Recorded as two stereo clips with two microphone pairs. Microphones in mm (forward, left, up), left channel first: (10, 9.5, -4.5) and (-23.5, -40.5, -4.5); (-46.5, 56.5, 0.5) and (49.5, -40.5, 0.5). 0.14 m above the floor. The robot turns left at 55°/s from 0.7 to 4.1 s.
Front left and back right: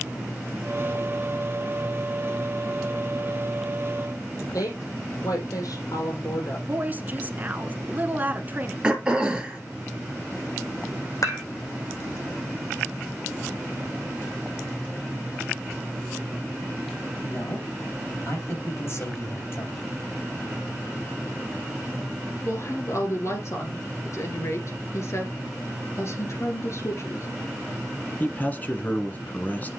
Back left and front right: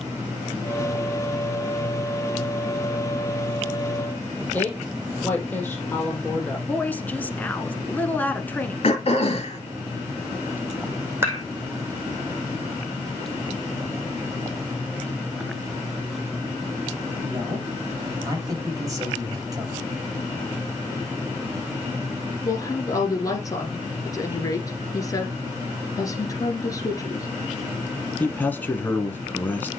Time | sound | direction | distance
4.5 | a woman speaking | 60° left | 4.5 m
6.7 | a woman speaking | 155° right | 1.2 m
8.8 | throat clearing | 165° left | 2 m
11.2 | dishes clattering | 30° left | 5.5 m
17.3 | a man speaking | 15° left | 4.5 m
22.4 | a woman speaking | 75° left | 1.9 m
28.2 | a man speaking | 75° left | 1.7 m